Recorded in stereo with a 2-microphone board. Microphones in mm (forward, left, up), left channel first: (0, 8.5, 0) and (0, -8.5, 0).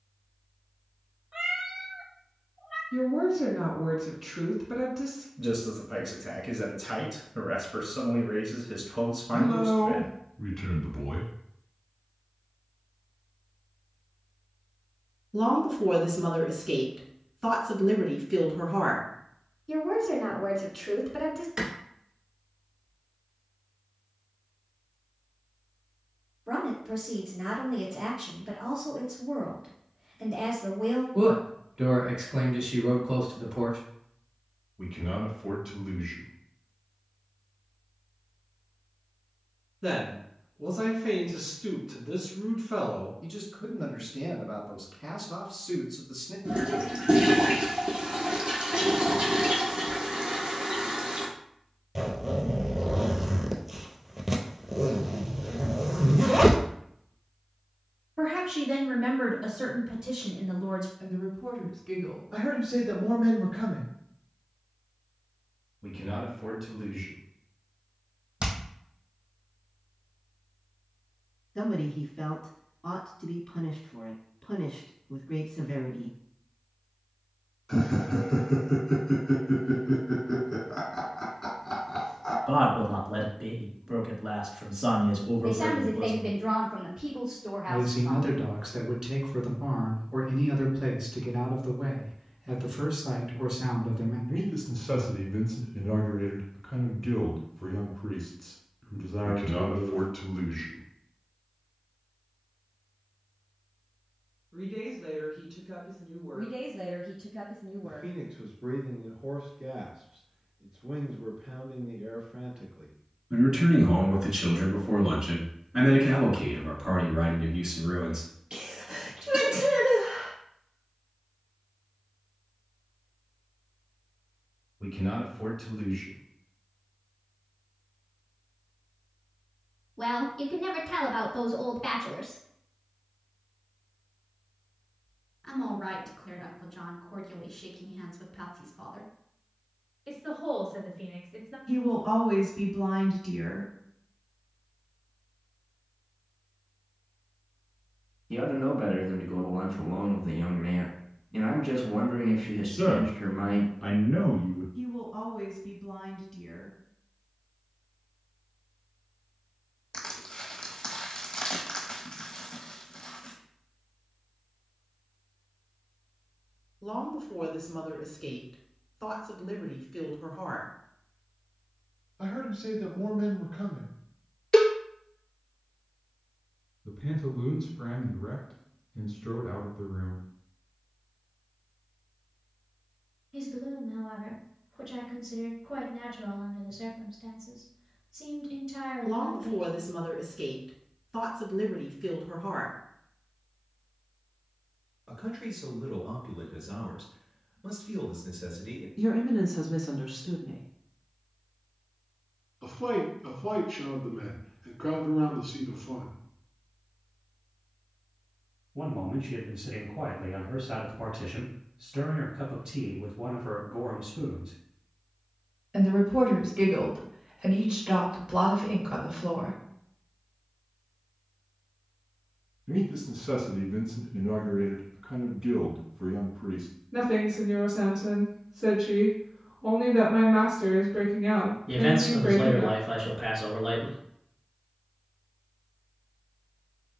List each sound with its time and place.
1.3 s a cat meowing: 60° right (ahead or behind), 0.9 m; by 2.8 s 10° left (ahead or behind), 0.9 m
2.9 s a woman speaking: 20° right (ahead or behind), 1.6 m
5.4 s a man speaking: 10° right (ahead or behind), 1.1 m
9.3 s a man speaking: 25° left (ahead or behind), 1.6 m
15.3 s a woman speaking: 30° right (ahead or behind), 1.7 m
19.7 s a woman speaking: 10° left (ahead or behind), 1.1 m
21.6 s a clap: 45° right (ahead or behind), 1.7 m
26.5 s a woman speaking: 50° right (ahead or behind), 2 m
31.1 s a man speaking: 55° right (ahead or behind), 2 m
34.8 s a man speaking: 40° right (ahead or behind), 1.8 m
39.8 s a man speaking: 30° right (ahead or behind), 1.9 m
43.2 s a man speaking: 10° right (ahead or behind), 1.5 m
46.5 s a toilet flushing: 80° right, 1.1 m
52.0 s a zipper: 10° right (ahead or behind), 0.6 m
58.2 s a woman speaking: 50° right (ahead or behind), 2.5 m
61.0 s a woman speaking: 10° left (ahead or behind), 1.2 m
62.3 s a man speaking: 30° right (ahead or behind), 2 m
65.8 s a man speaking: 15° right (ahead or behind), 1.5 m
68.4 s hammering: 70° right (ahead or behind), 1.4 m
71.5 s a man speaking: 35° left (ahead or behind), 1.3 m
77.7 s laughter: 25° left (ahead or behind), 1.7 m
82.5 s a man speaking: 40° right (ahead or behind), 1.5 m
85.4 s a woman speaking: 40° right (ahead or behind), 2 m
87.7 s a man speaking: 30° right (ahead or behind), 1.5 m
94.3 s a man speaking: 15° left (ahead or behind), 1.3 m
99.2 s a man speaking: centre (ahead or behind), 1.1 m
104.5 s a woman speaking: 25° right (ahead or behind), 1.6 m
106.3 s a woman speaking: 55° right (ahead or behind), 2.5 m
107.8 s a man speaking: 55° right (ahead or behind), 1.9 m
113.3 s a man speaking: 35° right (ahead or behind), 1.5 m
118.5 s a sneeze: 55° right (ahead or behind), 2.5 m
124.8 s a man speaking: 5° left (ahead or behind), 1.8 m
130.0 s a woman speaking: 25° left (ahead or behind), 1.5 m
135.4 s a woman speaking: 20° left (ahead or behind), 1.2 m
140.1 s a woman speaking: 25° right (ahead or behind), 1.6 m
141.7 s a woman speaking: 5° right (ahead or behind), 1.8 m
148.3 s a man speaking: 20° right (ahead or behind), 1.1 m
152.7 s a man speaking: 30° left (ahead or behind), 1.4 m
154.8 s a woman speaking: 20° left (ahead or behind), 1.9 m
159.9 s crushing: 55° left (ahead or behind), 0.9 m
166.8 s a woman speaking: 20° left (ahead or behind), 1.1 m
172.2 s a man speaking: 45° right (ahead or behind), 2 m
174.5 s a cowbell: 50° left (ahead or behind), 0.7 m
176.8 s a man speaking: 25° left (ahead or behind), 1.8 m
183.3 s a woman speaking: 35° right (ahead or behind), 2 m
189.0 s a woman speaking: 30° right (ahead or behind), 1.8 m
195.1 s a man speaking: 35° right (ahead or behind), 1.8 m
199.0 s a woman speaking: 15° right (ahead or behind), 1.1 m
202.6 s a man speaking: 15° right (ahead or behind), 1.4 m
208.8 s a man speaking: 45° right (ahead or behind), 2 m
215.7 s a woman speaking: 55° right (ahead or behind), 1.9 m
222.7 s a man speaking: 35° right (ahead or behind), 1.9 m
226.9 s a woman speaking: 30° right (ahead or behind), 1.9 m
231.7 s a man speaking: 25° right (ahead or behind), 1.7 m